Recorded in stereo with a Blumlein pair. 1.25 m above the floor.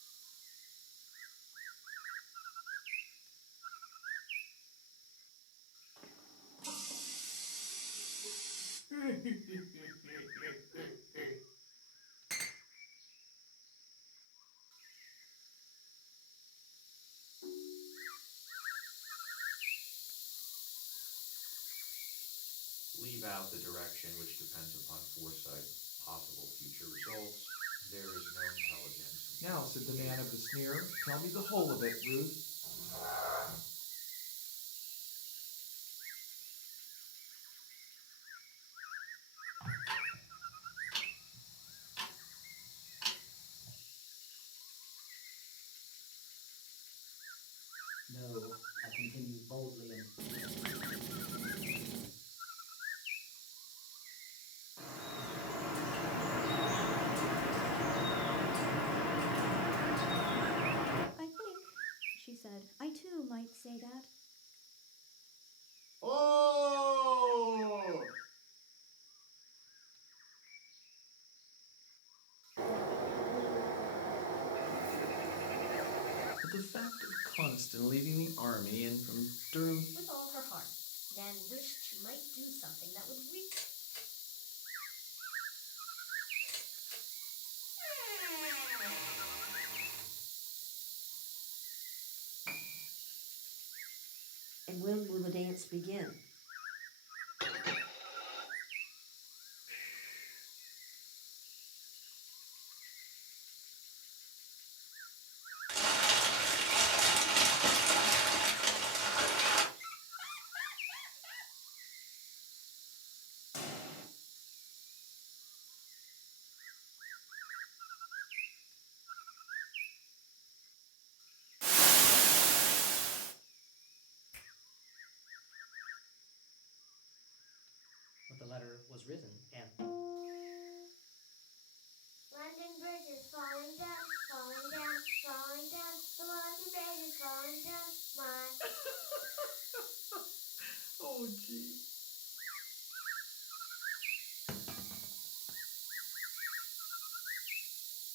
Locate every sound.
6.0 s a running tap: 15° right, 1.0 m
8.9 s laughter: 50° left, 1.5 m
12.3 s a clink: 5° right, 0.8 m
17.4 s a ringtone: 70° left, 0.9 m
22.9 s a man speaking: 25° right, 1.5 m
29.4 s a man speaking: 55° left, 0.5 m
32.6 s a cat meowing: 50° left, 1.8 m
39.6 s ticking: 20° right, 1.8 m
48.1 s a man speaking: 40° left, 1.5 m
50.2 s writing: 25° right, 0.5 m
54.8 s dripping: 25° left, 1.4 m
61.2 s a woman speaking: 15° left, 0.6 m
66.0 s a shout: 40° right, 1.1 m
72.6 s a bird: 65° right, 0.8 m
76.4 s a man speaking: 55° left, 0.7 m
79.9 s a woman speaking: 45° left, 2 m
83.5 s a camera shutter: 50° left, 1.7 m
87.8 s a squeak: 55° left, 2 m
92.5 s a piano: 5° right, 0.6 m
94.7 s a woman speaking: 35° right, 1.0 m
97.4 s a dropped coin: 55° left, 2.5 m
99.7 s breathing: 70° left, 0.6 m
105.7 s crumpling: 25° right, 1.4 m
109.7 s a squeak: 30° left, 0.9 m
113.5 s a pop: 45° left, 2 m
121.6 s frying: 35° right, 0.7 m
124.3 s a finger snap: 50° left, 2.5 m
128.3 s a man speaking: 20° left, 1.3 m
129.8 s a guitar: 65° left, 1.2 m
132.3 s singing: 55° left, 1.3 m
138.6 s a giggle: 25° left, 0.9 m
144.5 s a clunk: 20° left, 0.5 m